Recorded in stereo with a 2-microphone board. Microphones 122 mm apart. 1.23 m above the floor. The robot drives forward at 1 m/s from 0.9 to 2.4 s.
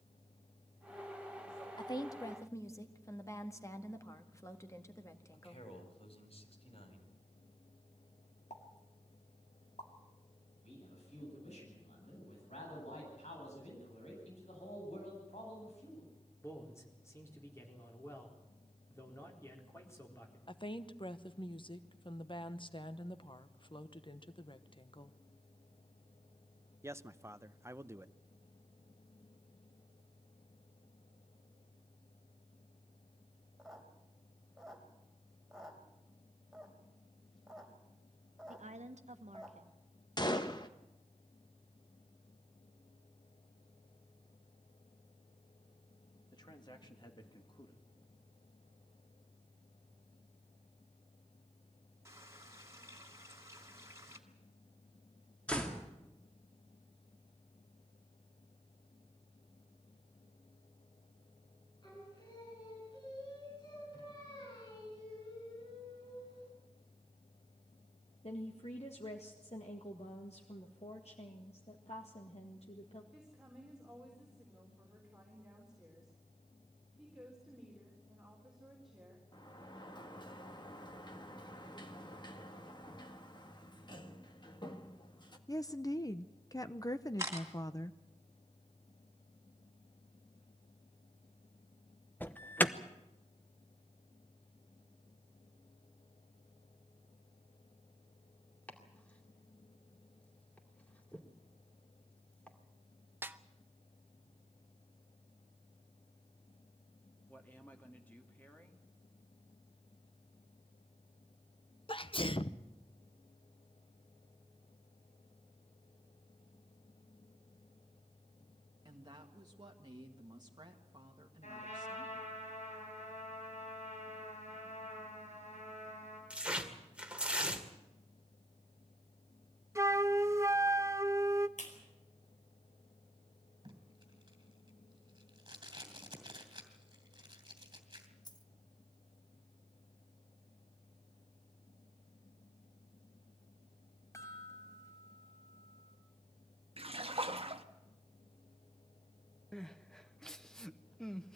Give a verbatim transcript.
A faint breath of music from the bandstand in the park floated into the rectangle. Carol, closing sixty-nine. We have a fuel commission in London with rather wide powers of inquiry into the whole world problem of fuel. Bones seems to be getting on well, though not yet quite so bucket. A faint breath of music from the bandstand in the park floated into the rectangle. Yes, my father, I will do it. The island of Marken. The transaction had been concluded. Then he freed his wrists and ankle bones from the four chains that fastened him to the pillar. His coming is always a signal for her trotting downstairs. He goes to meet her and offers her a chair. Yes, indeed. Captain Griffin is my father. What am I going to do, Perry? And that was what made the muskrat father and mother stop. Mm.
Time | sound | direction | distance
1.8 | a woman speaking | 35° left (ahead or behind) | 1.1 m
5.3 | a man speaking | 55° left (ahead or behind) | 5 m
8.5 | a pop | 80° left | 3 m
10.6 | a man speaking | 65° left (ahead or behind) | 9.5 m
16.4 | a man speaking | 25° left (ahead or behind) | 4 m
20.5 | a woman speaking | 40° left (ahead or behind) | 1.1 m
26.8 | a man speaking | 25° right (ahead or behind) | 0.6 m
33.6 | a squeak | 5° left (ahead or behind) | 3.5 m
38.5 | a woman speaking | 75° right (ahead or behind) | 1.3 m
40.2 | a gunshot | 35° left (ahead or behind) | 1.2 m
46.3 | a man speaking | 40° left (ahead or behind) | 2 m
52.0 | a running tap | 25° right (ahead or behind) | 3 m
55.5 | a door slam | 10° left (ahead or behind) | 2.5 m
61.8 | singing | 40° left (ahead or behind) | 8 m
68.2 | a woman speaking | 60° left (ahead or behind) | 1.8 m
73.1 | a woman speaking | 5° right (ahead or behind) | 4 m
79.3 | a sliding door | 35° left (ahead or behind) | 1.5 m
85.5 | a woman speaking | 30° left (ahead or behind) | 0.6 m
87.2 | a camera shutter | 25° right (ahead or behind) | 2.5 m
92.2 | an alarm | 15° left (ahead or behind) | 0.9 m
98.7 | chopping | 10° left (ahead or behind) | 2.5 m
103.2 | a snare drum | 15° right (ahead or behind) | 0.7 m
107.3 | a woman speaking | 15° left (ahead or behind) | 2.5 m
111.9 | a sneeze | 45° left (ahead or behind) | 0.9 m
118.8 | a woman speaking | 35° right (ahead or behind) | 1.6 m
121.4 | a trumpet | 70° left (ahead or behind) | 9.5 m
126.3 | tearing paper | 10° right (ahead or behind) | 2 m
129.8 | a flute | 25° right (ahead or behind) | 0.6 m
131.6 | a clap | 85° left | 4.5 m
133.7 | tape being pulled | 40° right (ahead or behind) | 2.5 m
138.2 | a dropped coin | 35° left (ahead or behind) | 1.0 m
144.1 | a chime | 25° left (ahead or behind) | 3 m
146.8 | a splash | 50° right (ahead or behind) | 1.0 m
149.5 | crying | 5° left (ahead or behind) | 0.7 m